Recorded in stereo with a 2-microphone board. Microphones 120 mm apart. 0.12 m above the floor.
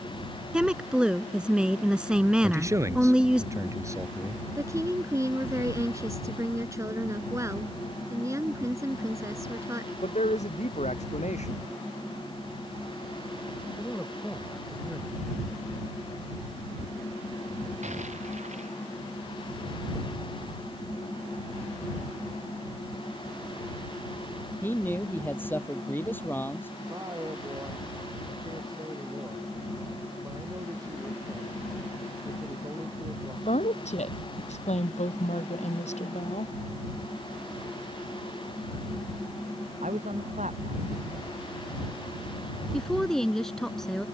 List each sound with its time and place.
0.5 s a woman speaking: 5° right (ahead or behind)
2.4 s a man speaking: 25° right (ahead or behind)
4.6 s a woman speaking: 25° right (ahead or behind)
10.0 s a man speaking: 70° left (ahead or behind)
13.8 s a man speaking: 10° left (ahead or behind)
17.8 s an explosion: 75° right (ahead or behind)
24.6 s a man speaking: 15° left (ahead or behind)
26.8 s a man speaking: 30° right (ahead or behind)
33.5 s a woman speaking: 70° left (ahead or behind)
39.8 s a man speaking: 85° right
42.7 s a woman speaking: 5° left (ahead or behind)